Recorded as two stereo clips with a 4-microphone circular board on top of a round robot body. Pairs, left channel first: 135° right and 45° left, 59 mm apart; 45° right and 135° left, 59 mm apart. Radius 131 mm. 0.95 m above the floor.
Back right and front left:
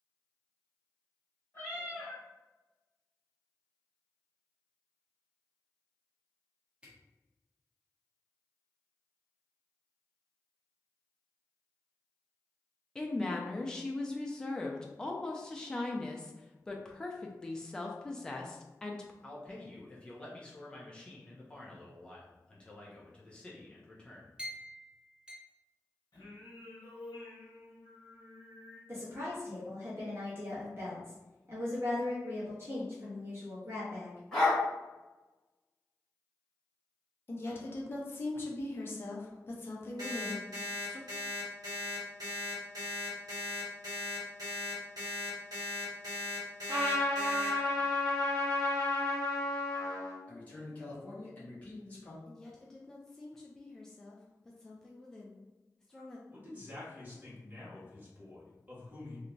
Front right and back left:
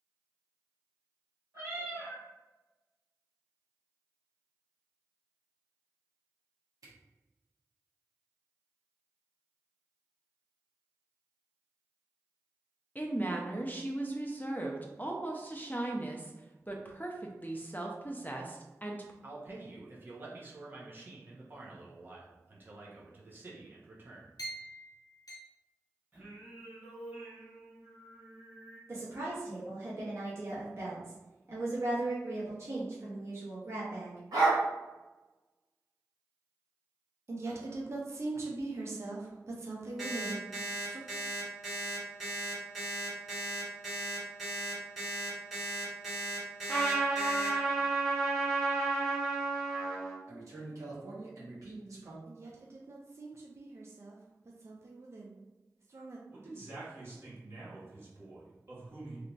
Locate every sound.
1.5 s a cat meowing: 170° left, 2.0 m
6.8 s a camera shutter: 120° left, 1.4 m
12.9 s a woman speaking: 65° right, 0.6 m
19.2 s a man speaking: 165° left, 0.9 m
24.4 s a clink: 30° right, 0.7 m
26.1 s singing: 160° right, 1.7 m
28.9 s a woman speaking: 95° left, 1.2 m
34.3 s a dog barking: 145° left, 1.7 m
37.3 s a woman speaking: 175° left, 0.8 m
40.0 s an alarm clock: 50° left, 1.6 m
46.7 s a trumpet: 40° left, 0.6 m
50.3 s a man speaking: 160° left, 1.6 m
52.3 s a woman speaking: 145° left, 0.6 m
56.3 s a man speaking: 105° left, 1.7 m